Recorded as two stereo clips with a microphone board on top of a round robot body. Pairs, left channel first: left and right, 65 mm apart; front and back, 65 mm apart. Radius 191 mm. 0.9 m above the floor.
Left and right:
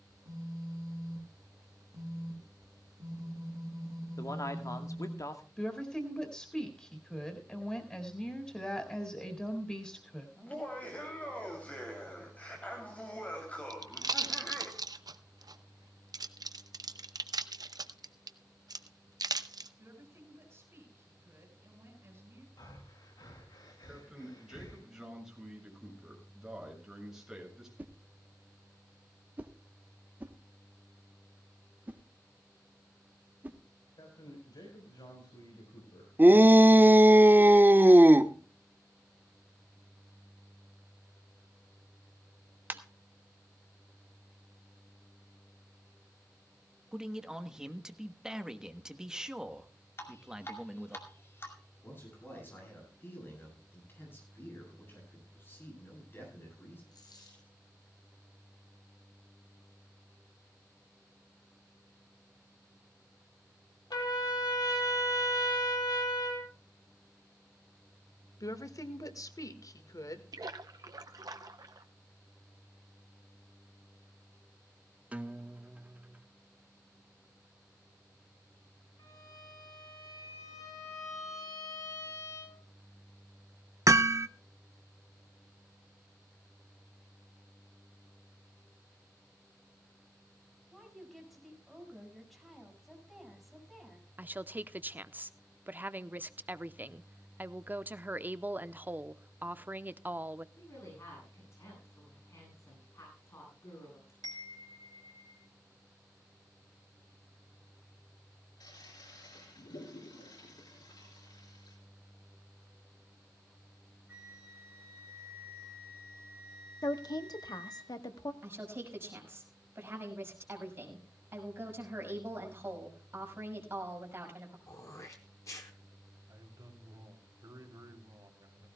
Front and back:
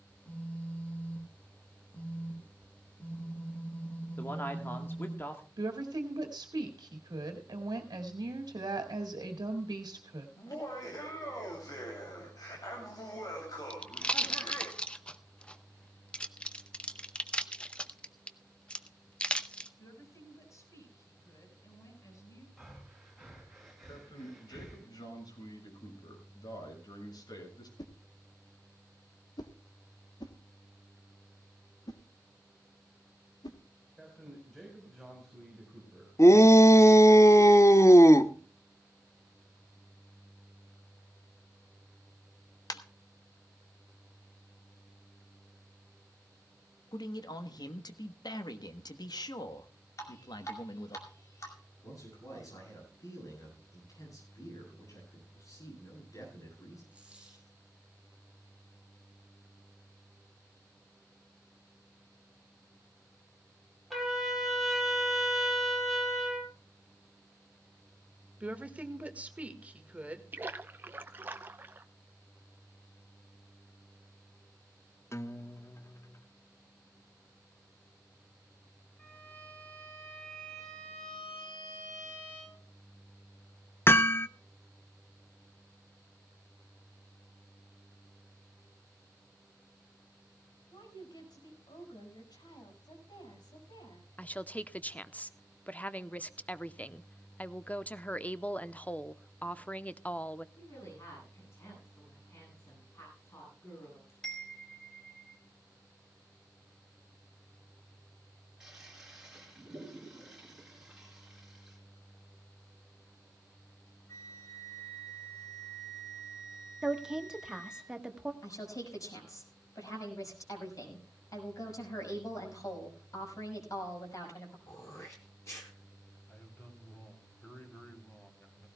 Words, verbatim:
The one-eyed Hans whipped off to everything but speak he could, and went as near to that as a dumb beast could. Why, hello there, and welcome. Everything but speak he could, and went as near. Captain Jacob John Tweed de Cooper died during his stay at this. Captain Jacob John Tweed de Cooper. Ooh. Putting it on him to be buried in, to be sure, replied the woman with a... Once or twice I had a feeling of intense fear for which I could perceive no definite reason. Do everything but speak he could. You give to the ogre your child, so there, so there. I shall take the chance, but having risked everything, I will go to her able and whole, offering it all with... You really have contempt for the handsome, half-taught girl. So it came to pass that the poor... I shall take the chance. But having risked everything, I will go to her able and whole, offering it all without an apology. I have done wrong, very, very wrong.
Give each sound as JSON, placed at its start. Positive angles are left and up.
{"t": 0.1, "sound": "a phone buzzing", "azimuth_deg": -65, "distance_m": 2.5}
{"t": 4.2, "sound": "a man speaking", "azimuth_deg": 55, "distance_m": 1.5}
{"t": 5.6, "sound": "a woman speaking", "azimuth_deg": 165, "distance_m": 2.0}
{"t": 10.4, "sound": "laughter", "azimuth_deg": 25, "distance_m": 3.0}
{"t": 13.7, "sound": "a pop", "azimuth_deg": -75, "distance_m": 0.8}
{"t": 19.8, "sound": "a woman speaking", "azimuth_deg": -40, "distance_m": 6.0}
{"t": 22.6, "sound": "breathing", "azimuth_deg": 90, "distance_m": 6.0}
{"t": 23.9, "sound": "a man speaking", "azimuth_deg": -5, "distance_m": 7.0}
{"t": 27.8, "sound": "a whoosh", "azimuth_deg": -25, "distance_m": 1.0}
{"t": 34.0, "sound": "a man speaking", "azimuth_deg": 85, "distance_m": 4.5}
{"t": 36.2, "sound": "a shout", "azimuth_deg": -35, "distance_m": 1.1}
{"t": 42.7, "sound": "a ringtone", "azimuth_deg": -30, "distance_m": 1.1}
{"t": 46.9, "sound": "a man speaking", "azimuth_deg": -10, "distance_m": 1.2}
{"t": 50.0, "sound": "dripping", "azimuth_deg": 40, "distance_m": 2.5}
{"t": 51.8, "sound": "a man speaking", "azimuth_deg": 35, "distance_m": 8.5}
{"t": 56.9, "sound": "a dropped coin", "azimuth_deg": 105, "distance_m": 10.0}
{"t": 63.9, "sound": "a trumpet", "azimuth_deg": 90, "distance_m": 4.5}
{"t": 68.4, "sound": "a woman speaking", "azimuth_deg": 110, "distance_m": 1.7}
{"t": 70.3, "sound": "a splash", "azimuth_deg": -120, "distance_m": 0.6}
{"t": 75.1, "sound": "a guitar", "azimuth_deg": -25, "distance_m": 1.0}
{"t": 79.0, "sound": "a violin", "azimuth_deg": 70, "distance_m": 5.5}
{"t": 83.9, "sound": "hammering", "azimuth_deg": -55, "distance_m": 0.8}
{"t": 90.7, "sound": "a woman speaking", "azimuth_deg": 0, "distance_m": 5.5}
{"t": 94.2, "sound": "a woman speaking", "azimuth_deg": -50, "distance_m": 0.9}
{"t": 100.6, "sound": "a woman speaking", "azimuth_deg": 45, "distance_m": 9.5}
{"t": 104.2, "sound": "a chime", "azimuth_deg": -85, "distance_m": 3.5}
{"t": 108.6, "sound": "a toilet flushing", "azimuth_deg": 95, "distance_m": 4.5}
{"t": 114.1, "sound": "a flute", "azimuth_deg": -35, "distance_m": 0.8}
{"t": 116.8, "sound": "a woman speaking", "azimuth_deg": 100, "distance_m": 1.4}
{"t": 118.4, "sound": "a woman speaking", "azimuth_deg": -35, "distance_m": 5.5}
{"t": 124.7, "sound": "throat clearing", "azimuth_deg": 55, "distance_m": 0.6}
{"t": 126.3, "sound": "a man speaking", "azimuth_deg": -60, "distance_m": 3.5}